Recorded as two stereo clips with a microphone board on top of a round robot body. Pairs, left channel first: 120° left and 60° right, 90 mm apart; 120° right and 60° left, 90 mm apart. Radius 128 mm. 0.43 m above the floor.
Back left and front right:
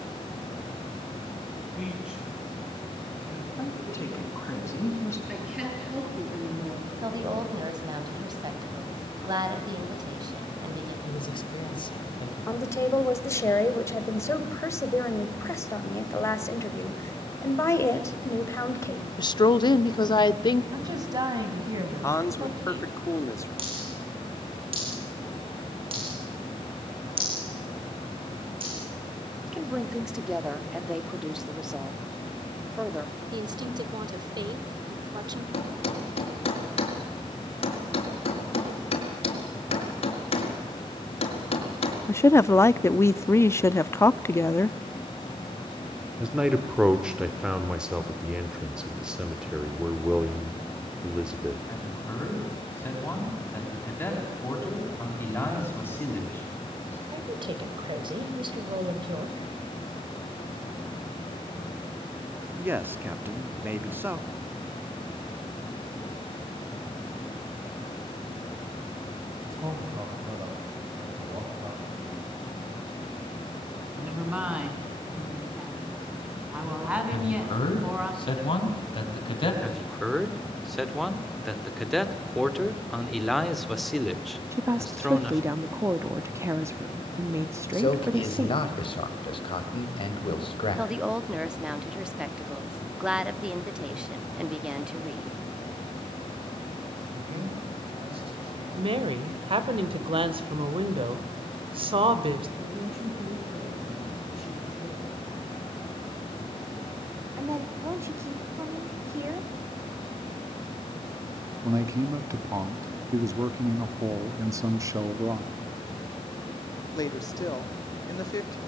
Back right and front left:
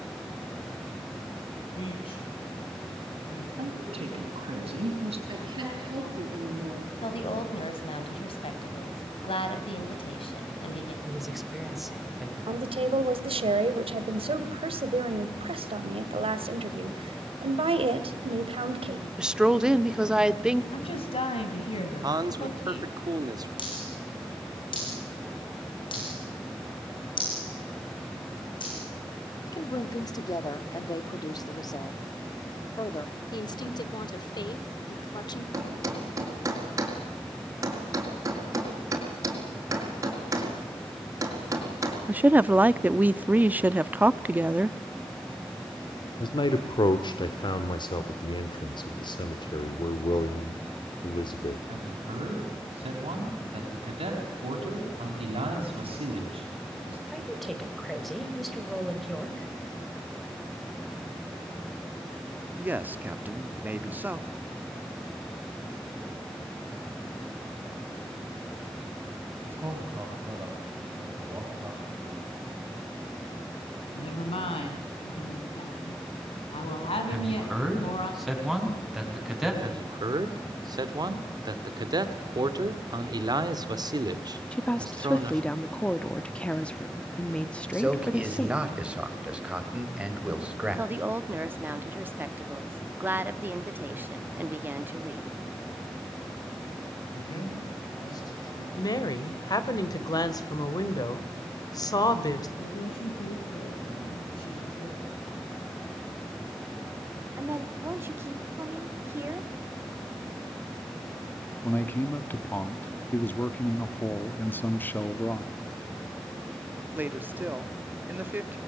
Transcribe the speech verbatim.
While the old nurse mounted her spectacles, glad of the invitation, and began his experience. On the table was the sherry which had been so perseveringly pressed on me at the last interview, and by it new pound cake. I strolled in because I think I'm just dying to hear this. Hans with perfect coolness. Can bring things together, and they produce the result. Further, the instinctive want of faith and clutching. I should have liked that we three should have talked together. As night approached, I found myself at the entrance of the cemetery where William, Elizabeth, I can take it crazy, Mister Roland York. Yes, Captain, maybe so. Never mind. I will have him yet. Heard? Said one that the cadet had heard. Said one that the cadet quartered on Elias Vasilich. She passed swiftly down the corridor to Kara's room and made straight so for the sink. So not as soft as cocky and will scratch. Till the old nurse mounted her spectacles, glad of the invitation, and began to read. Mary, happening to glance from a window, saw Bibbs. And then, won't you keep it for me here? When I came up to Pont, he was working in a hole in some shell rock. Later still, in the fifteenth,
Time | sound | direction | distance
1.8 | a man speaking | 145° right | 7.5 m
3.6 | a woman speaking | 50° left | 5 m
5.3 | a woman speaking | 20° left | 9.5 m
7.0 | a woman speaking | 105° right | 4 m
11.0 | a man speaking | 150° left | 3 m
12.5 | a woman speaking | 60° left | 2.5 m
19.2 | a woman speaking | 140° left | 1.4 m
20.7 | a woman speaking | 105° right | 4 m
22.0 | a man speaking | 75° left | 1.7 m
23.6 | a dropped coin | 85° right | 10 m
29.5 | a woman speaking | 140° right | 1.6 m
33.3 | a woman speaking | 90° right | 1.8 m
35.5 | a thud | 115° left | 4.5 m
42.1 | a woman speaking | 110° left | 0.8 m
46.2 | a man speaking | 140° right | 1.7 m
51.7 | a man speaking | 50° left | 5 m
57.1 | a woman speaking | 30° right | 2.5 m
62.6 | a man speaking | 5° right | 1.1 m
69.4 | a man speaking | 5° right | 3.5 m
74.0 | a woman speaking | 135° right | 5 m
77.1 | a man speaking | 150° left | 5.5 m
79.6 | a man speaking | 30° left | 1.9 m
84.5 | a woman speaking | 55° right | 1.1 m
87.7 | a man speaking | 140° left | 3.5 m
90.8 | a woman speaking | 10° left | 1.2 m
97.2 | a man speaking | 75° right | 6 m
98.8 | a woman speaking | 75° right | 2.0 m
102.6 | a woman speaking | 135° right | 9 m
107.4 | a woman speaking | straight ahead | 1.6 m
111.6 | a man speaking | 70° right | 1.1 m
117.0 | a woman speaking | 120° left | 1.4 m